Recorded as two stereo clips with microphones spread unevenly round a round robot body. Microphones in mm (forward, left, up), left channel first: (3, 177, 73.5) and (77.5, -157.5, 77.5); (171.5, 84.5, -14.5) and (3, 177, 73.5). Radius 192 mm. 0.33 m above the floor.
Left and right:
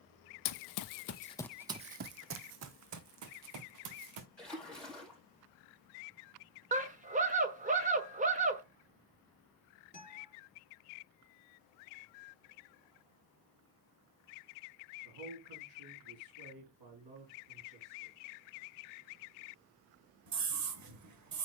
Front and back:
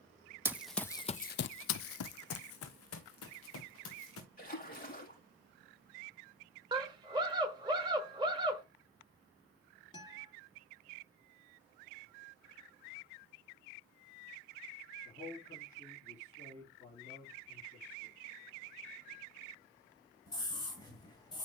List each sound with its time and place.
0.5 s running footsteps: 85° left, 0.7 m; by 4.3 s 45° right, 1.9 m
4.4 s a splash: 15° left, 4.5 m
6.7 s a scream: 110° right, 1.2 m
9.9 s a guitar: 35° left, 4 m
15.1 s a man speaking: 100° right, 4.5 m
20.3 s a scream: 65° right, 2 m